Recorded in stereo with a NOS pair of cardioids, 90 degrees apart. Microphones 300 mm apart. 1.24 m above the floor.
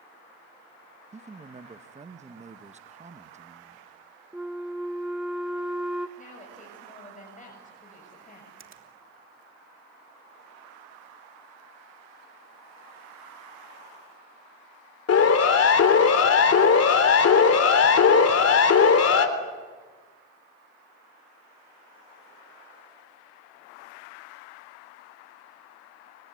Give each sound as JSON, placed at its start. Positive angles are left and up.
{"t": 1.1, "sound": "a man speaking", "azimuth_deg": -25, "distance_m": 1.3}
{"t": 4.3, "sound": "a flute", "azimuth_deg": -5, "distance_m": 0.9}
{"t": 6.2, "sound": "a woman speaking", "azimuth_deg": 25, "distance_m": 7.5}
{"t": 8.6, "sound": "a finger snap", "azimuth_deg": -40, "distance_m": 3.0}
{"t": 15.1, "sound": "a siren", "azimuth_deg": 55, "distance_m": 3.5}